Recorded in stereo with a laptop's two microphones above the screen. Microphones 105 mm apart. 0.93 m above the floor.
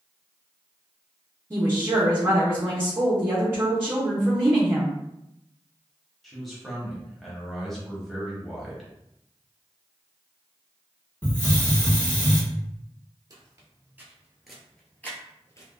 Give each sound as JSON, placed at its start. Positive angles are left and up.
{"t": 1.5, "sound": "a woman speaking", "side_deg": -25, "distance_m": 0.6}
{"t": 6.2, "sound": "a man speaking", "side_deg": 0, "distance_m": 0.8}
{"t": 11.2, "sound": "a hiss", "side_deg": 20, "distance_m": 1.4}
{"t": 13.3, "sound": "footsteps", "side_deg": -35, "distance_m": 1.1}